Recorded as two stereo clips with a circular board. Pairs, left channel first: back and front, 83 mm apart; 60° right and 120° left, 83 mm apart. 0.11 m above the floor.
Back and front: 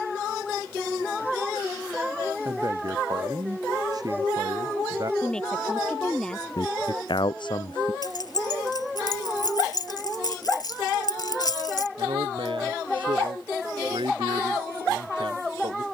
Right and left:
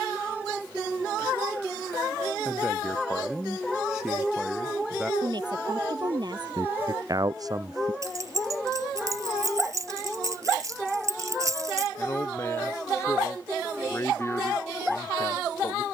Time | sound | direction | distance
2.5 | a man speaking | 40° left | ?
5.2 | a woman speaking | 100° left | ?
6.6 | a man speaking | 160° left | ?
8.0 | keys jangling | 160° left | ?
12.0 | a man speaking | straight ahead | ?